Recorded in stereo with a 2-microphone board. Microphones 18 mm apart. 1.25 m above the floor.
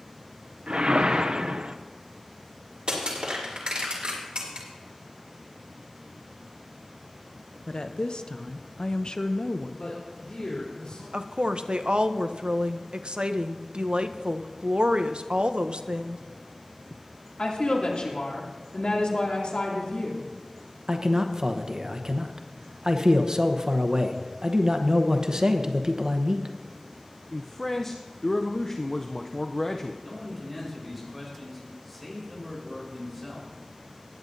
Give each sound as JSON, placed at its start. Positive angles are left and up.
{"t": 0.7, "sound": "a whoosh", "side_deg": -70, "distance_m": 0.6}
{"t": 2.9, "sound": "crushing", "side_deg": -80, "distance_m": 3.0}
{"t": 7.7, "sound": "a woman speaking", "side_deg": 55, "distance_m": 0.7}
{"t": 9.8, "sound": "a man speaking", "side_deg": 65, "distance_m": 3.0}
{"t": 11.1, "sound": "a woman speaking", "side_deg": -70, "distance_m": 0.6}
{"t": 17.4, "sound": "a woman speaking", "side_deg": 90, "distance_m": 2.5}
{"t": 20.9, "sound": "a man speaking", "side_deg": -40, "distance_m": 0.9}
{"t": 27.3, "sound": "a man speaking", "side_deg": 25, "distance_m": 0.5}
{"t": 30.0, "sound": "a man speaking", "side_deg": 5, "distance_m": 4.5}